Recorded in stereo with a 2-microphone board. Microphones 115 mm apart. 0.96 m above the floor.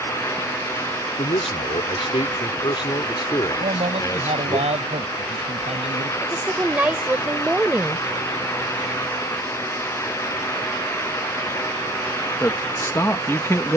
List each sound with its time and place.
1.2 s a man speaking: 65° left (ahead or behind); by 4.6 s 30° left (ahead or behind)
3.6 s a man speaking: 75° right (ahead or behind)
6.2 s a woman speaking: 15° right (ahead or behind)
12.4 s a man speaking: 25° left (ahead or behind)